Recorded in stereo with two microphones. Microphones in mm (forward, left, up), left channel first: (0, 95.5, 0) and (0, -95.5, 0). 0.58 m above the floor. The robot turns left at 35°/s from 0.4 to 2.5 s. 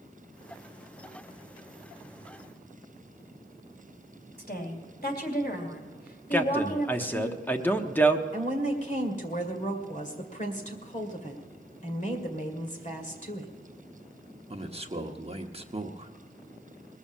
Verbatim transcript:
Stay. That's your dinner hour. Captain, I said, I don't doubt... And when they came to where the rope was, the prince took hold of it and made the maidens fast to it. Amid swelled light smoke,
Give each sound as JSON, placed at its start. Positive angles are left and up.
{"t": 4.4, "sound": "a woman speaking", "side_deg": 55, "distance_m": 2.5}
{"t": 6.3, "sound": "a man speaking", "side_deg": 10, "distance_m": 0.9}
{"t": 8.3, "sound": "a woman speaking", "side_deg": 40, "distance_m": 2.0}
{"t": 14.5, "sound": "a man speaking", "side_deg": -30, "distance_m": 1.1}